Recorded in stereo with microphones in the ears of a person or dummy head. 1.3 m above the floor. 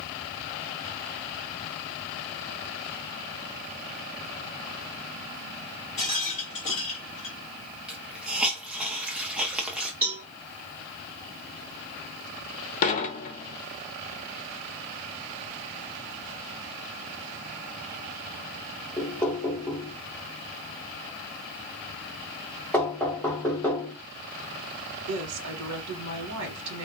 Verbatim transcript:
This I directed my wife to make.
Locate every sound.
6.0 s a rattle: 35° left (ahead or behind), 0.6 m
7.9 s a hiss: 10° right (ahead or behind), 0.6 m
10.0 s a cowbell: 10° right (ahead or behind), 1.4 m
12.8 s dishes clattering: 45° left (ahead or behind), 0.6 m
19.0 s knocking: centre (ahead or behind), 1.0 m
25.1 s a woman speaking: 65° right (ahead or behind), 0.9 m